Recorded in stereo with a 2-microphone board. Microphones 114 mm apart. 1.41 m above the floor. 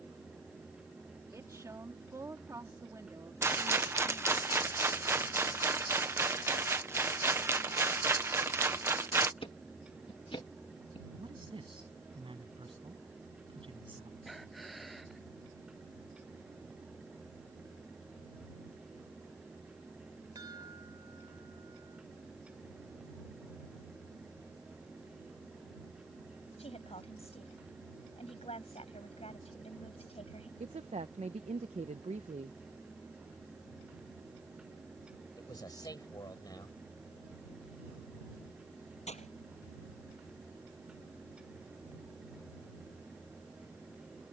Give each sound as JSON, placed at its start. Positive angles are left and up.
{"t": 1.3, "sound": "a woman speaking", "side_deg": -25}
{"t": 3.4, "sound": "a rattle", "side_deg": -20}
{"t": 9.4, "sound": "ticking", "side_deg": 50}
{"t": 11.2, "sound": "a man speaking", "side_deg": -50}
{"t": 14.2, "sound": "breathing", "side_deg": 0}
{"t": 20.4, "sound": "a chime", "side_deg": -35}
{"t": 26.6, "sound": "a woman speaking", "side_deg": 65}
{"t": 30.6, "sound": "a woman speaking", "side_deg": -70}
{"t": 35.4, "sound": "a man speaking", "side_deg": 35}
{"t": 39.1, "sound": "breaking glass", "side_deg": 75}